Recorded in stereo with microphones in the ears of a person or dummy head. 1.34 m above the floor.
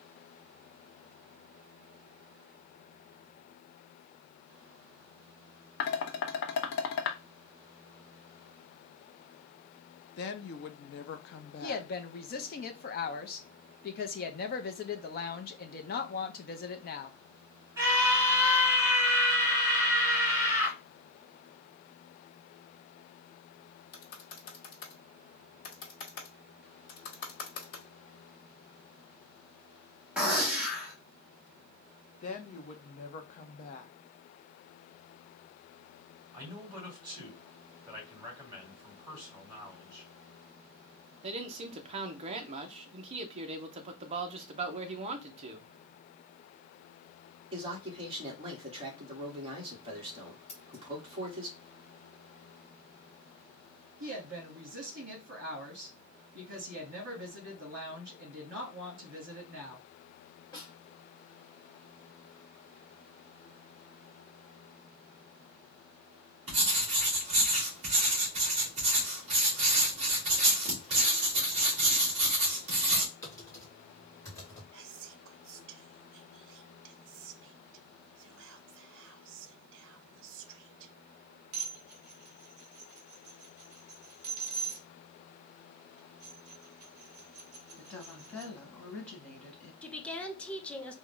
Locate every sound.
5.8 s dishes clattering: 55° left (ahead or behind), 0.7 m
10.2 s a woman speaking: 55° left (ahead or behind), 0.6 m
11.6 s a woman speaking: 45° left (ahead or behind), 0.6 m
17.8 s a scream: 10° right (ahead or behind), 2.5 m
23.9 s typing on a keyboard: 60° left (ahead or behind), 1.2 m
30.2 s a gunshot: centre (ahead or behind), 1.1 m
32.2 s a woman speaking: 45° left (ahead or behind), 0.8 m
36.3 s a man speaking: 20° right (ahead or behind), 2.5 m
41.2 s a man speaking: 35° right (ahead or behind), 0.6 m
47.5 s a man speaking: 20° right (ahead or behind), 1.5 m
50.5 s scissors: 35° left (ahead or behind), 0.8 m
54.0 s a woman speaking: 55° right (ahead or behind), 2 m
60.5 s a snare drum: 20° left (ahead or behind), 1.4 m
66.5 s writing: 30° right (ahead or behind), 1.8 m
73.2 s typing on a keyboard: 20° left (ahead or behind), 1.2 m
74.7 s whispering: 75° right (ahead or behind), 0.6 m
81.5 s dishes clattering: 35° right (ahead or behind), 0.5 m
87.8 s a woman speaking: 10° left (ahead or behind), 1.4 m
89.8 s a woman speaking: 5° left (ahead or behind), 0.6 m